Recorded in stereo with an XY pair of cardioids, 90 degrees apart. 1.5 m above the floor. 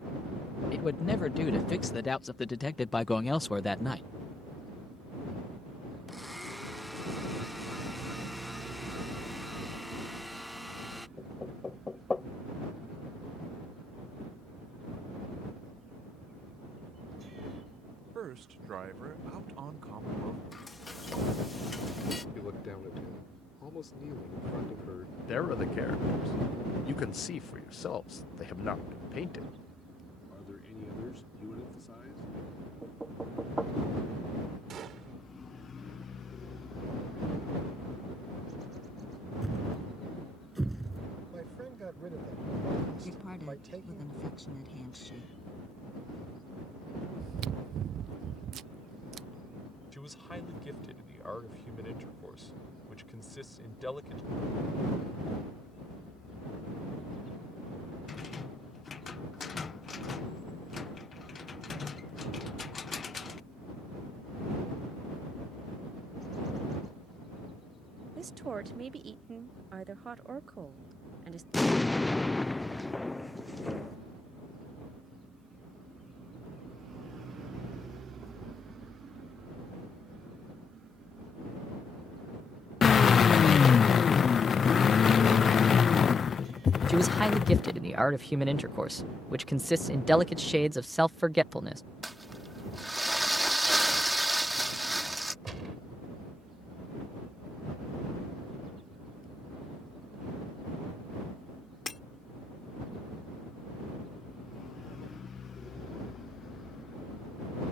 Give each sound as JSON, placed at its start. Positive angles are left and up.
{"t": 0.7, "sound": "a man speaking", "azimuth_deg": 45}
{"t": 6.1, "sound": "a blender", "azimuth_deg": 5}
{"t": 11.2, "sound": "knocking", "azimuth_deg": 25}
{"t": 18.1, "sound": "a man speaking", "azimuth_deg": -65}
{"t": 20.5, "sound": "frying", "azimuth_deg": 30}
{"t": 22.4, "sound": "a man speaking", "azimuth_deg": 55}
{"t": 25.3, "sound": "a man speaking", "azimuth_deg": 65}
{"t": 30.3, "sound": "a man speaking", "azimuth_deg": 30}
{"t": 32.8, "sound": "knocking", "azimuth_deg": -20}
{"t": 34.7, "sound": "a gunshot", "azimuth_deg": -65}
{"t": 39.4, "sound": "a thud", "azimuth_deg": -15}
{"t": 41.3, "sound": "a man speaking", "azimuth_deg": -40}
{"t": 43.0, "sound": "a woman speaking", "azimuth_deg": 15}
{"t": 47.2, "sound": "chewing", "azimuth_deg": -65}
{"t": 49.9, "sound": "a man speaking", "azimuth_deg": 15}
{"t": 58.1, "sound": "a rattle", "azimuth_deg": 45}
{"t": 68.2, "sound": "a woman speaking", "azimuth_deg": -45}
{"t": 71.5, "sound": "an explosion", "azimuth_deg": 15}
{"t": 82.8, "sound": "a drill", "azimuth_deg": 50}
{"t": 86.9, "sound": "a man speaking", "azimuth_deg": -5}
{"t": 92.0, "sound": "crumpling", "azimuth_deg": -10}
{"t": 95.5, "sound": "a gunshot", "azimuth_deg": -35}
{"t": 101.9, "sound": "breaking glass", "azimuth_deg": 40}